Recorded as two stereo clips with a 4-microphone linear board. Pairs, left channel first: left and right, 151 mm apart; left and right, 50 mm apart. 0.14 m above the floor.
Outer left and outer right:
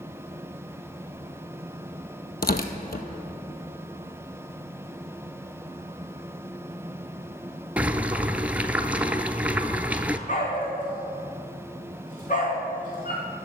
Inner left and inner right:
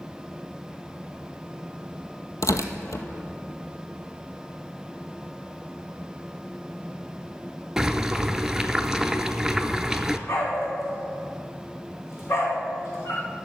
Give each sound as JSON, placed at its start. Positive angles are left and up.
{"t": 2.4, "sound": "tearing paper", "side_deg": 80, "distance_m": 0.9}
{"t": 7.8, "sound": "boiling", "side_deg": -10, "distance_m": 0.6}
{"t": 10.3, "sound": "a dog barking", "side_deg": 55, "distance_m": 3.5}